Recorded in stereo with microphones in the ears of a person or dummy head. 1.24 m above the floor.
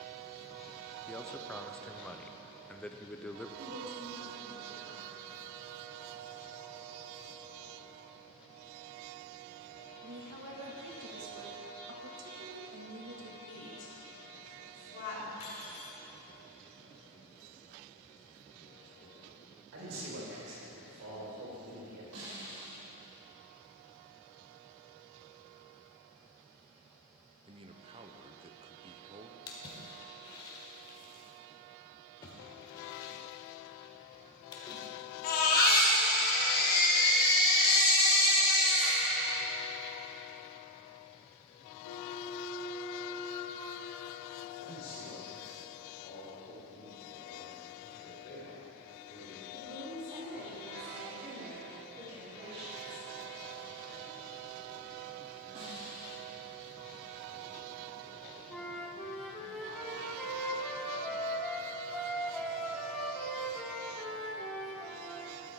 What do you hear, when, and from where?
1.1 s a man speaking: 10° left (ahead or behind), 0.5 m
3.6 s a woman speaking: 80° right, 4 m
10.0 s a woman speaking: 65° right (ahead or behind), 1.8 m
13.5 s a woman speaking: 80° left, 3.5 m
15.4 s cutlery clinking: 65° left (ahead or behind), 3 m
19.7 s a man speaking: 75° right (ahead or behind), 4.5 m
22.1 s a snare drum: 75° right (ahead or behind), 4 m
27.5 s a man speaking: 25° right (ahead or behind), 0.6 m
29.5 s a splash: 20° left (ahead or behind), 1.8 m
35.2 s a baby crying: 50° left (ahead or behind), 2 m
41.8 s a flute: 75° left (ahead or behind), 1.5 m
44.6 s a man speaking: 50° left (ahead or behind), 4 m
49.5 s a woman speaking: 30° right (ahead or behind), 3 m
55.5 s a snare drum: 45° right (ahead or behind), 2.5 m
58.5 s a flute: 5° left (ahead or behind), 1.7 m